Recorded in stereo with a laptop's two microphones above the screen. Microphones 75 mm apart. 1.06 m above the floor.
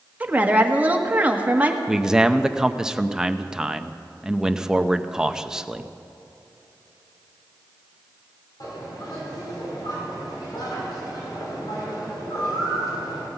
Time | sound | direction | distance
0.2 | a woman speaking | 20° right (ahead or behind) | 1.6 m
1.9 | a man speaking | 10° right (ahead or behind) | 0.8 m
8.6 | a bird | 60° left (ahead or behind) | 3.5 m